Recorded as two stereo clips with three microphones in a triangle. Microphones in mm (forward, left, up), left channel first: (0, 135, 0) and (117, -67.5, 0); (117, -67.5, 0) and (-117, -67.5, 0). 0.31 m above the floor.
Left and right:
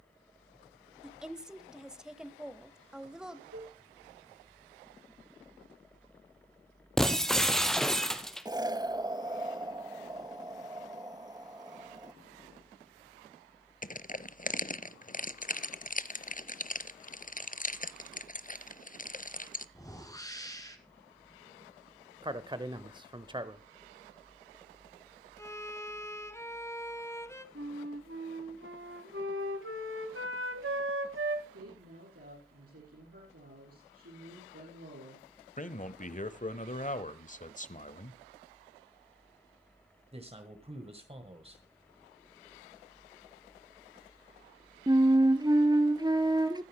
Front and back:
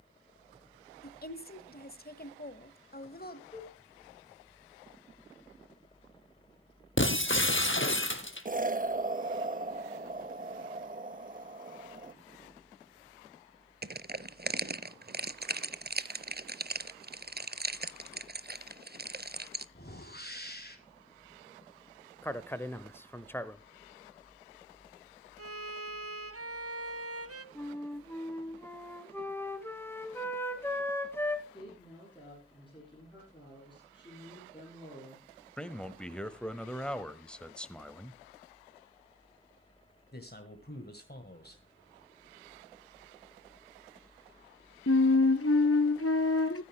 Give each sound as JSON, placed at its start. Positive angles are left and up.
{"t": 1.0, "sound": "a woman speaking", "azimuth_deg": 25, "distance_m": 1.2}
{"t": 3.5, "sound": "a cowbell", "azimuth_deg": -65, "distance_m": 8.5}
{"t": 7.0, "sound": "breaking glass", "azimuth_deg": 30, "distance_m": 1.3}
{"t": 8.4, "sound": "an explosion", "azimuth_deg": -130, "distance_m": 0.5}
{"t": 13.8, "sound": "crushing", "azimuth_deg": 155, "distance_m": 0.6}
{"t": 19.8, "sound": "a whoosh", "azimuth_deg": 45, "distance_m": 2.0}
{"t": 22.2, "sound": "a man speaking", "azimuth_deg": -60, "distance_m": 0.8}
{"t": 25.4, "sound": "a violin", "azimuth_deg": -160, "distance_m": 0.7}
{"t": 27.6, "sound": "a flute", "azimuth_deg": -80, "distance_m": 1.5}
{"t": 31.5, "sound": "a woman speaking", "azimuth_deg": -70, "distance_m": 7.5}
{"t": 35.6, "sound": "a man speaking", "azimuth_deg": 85, "distance_m": 1.1}
{"t": 40.1, "sound": "a man speaking", "azimuth_deg": -5, "distance_m": 1.7}
{"t": 44.9, "sound": "a flute", "azimuth_deg": 15, "distance_m": 1.1}